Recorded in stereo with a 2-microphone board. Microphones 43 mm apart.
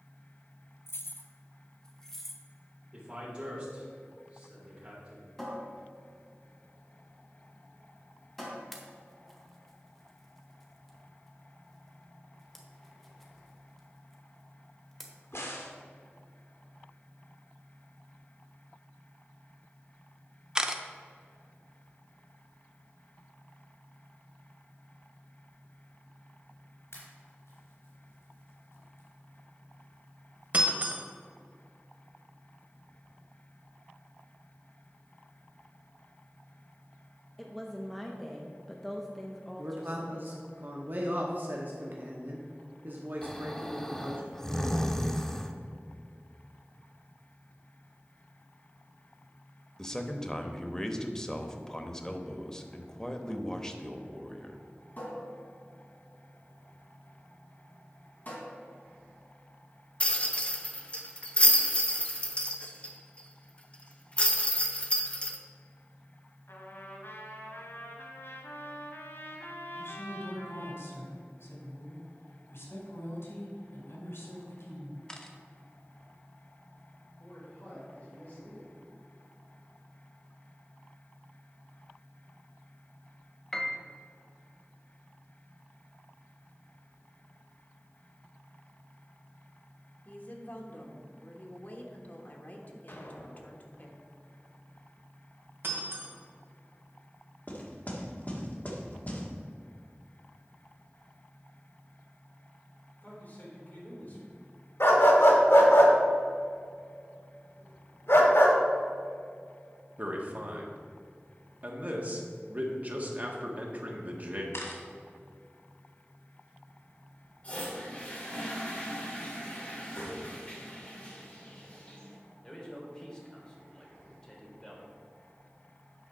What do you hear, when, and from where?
0.9 s keys jangling: 70° left (ahead or behind), 0.7 m; by 2.4 s 5° left (ahead or behind), 1.3 m
2.9 s a man speaking: 25° right (ahead or behind), 3 m
5.4 s a cupboard door: 5° left (ahead or behind), 3 m
8.7 s a pop: 5° left (ahead or behind), 1.3 m
15.3 s a crack: 75° left (ahead or behind), 1.2 m
20.6 s a camera shutter: 20° right (ahead or behind), 0.7 m
26.9 s a pop: 85° left, 3.5 m
30.5 s breaking glass: 35° right (ahead or behind), 1.1 m
37.4 s a woman speaking: centre (ahead or behind), 0.7 m
39.6 s a man speaking: 50° right (ahead or behind), 1.1 m
43.2 s snoring: 15° left (ahead or behind), 0.7 m
49.8 s a man speaking: 15° left (ahead or behind), 0.8 m
55.0 s a cupboard door: 45° left (ahead or behind), 3 m
60.0 s a rattle: 25° left (ahead or behind), 0.8 m
66.5 s a trumpet: 65° left (ahead or behind), 1.7 m
69.7 s a woman speaking: 75° left (ahead or behind), 2.5 m
75.1 s a camera shutter: 15° left (ahead or behind), 0.9 m
77.2 s a man speaking: 50° left (ahead or behind), 3.5 m
83.5 s a piano: 10° left (ahead or behind), 1.0 m
90.0 s a woman speaking: 40° left (ahead or behind), 1.2 m
92.9 s an explosion: 50° left (ahead or behind), 1.0 m
95.6 s breaking glass: 55° right (ahead or behind), 1.7 m
97.5 s knocking: 35° left (ahead or behind), 1.6 m
103.0 s a man speaking: 45° left (ahead or behind), 3.5 m
104.8 s a dog barking: 80° left, 1.5 m
110.0 s a man speaking: 40° right (ahead or behind), 1.5 m
114.5 s a camera shutter: 80° left, 1.9 m
117.4 s a toilet flushing: 30° left (ahead or behind), 3 m
122.4 s a man speaking: 15° left (ahead or behind), 2.5 m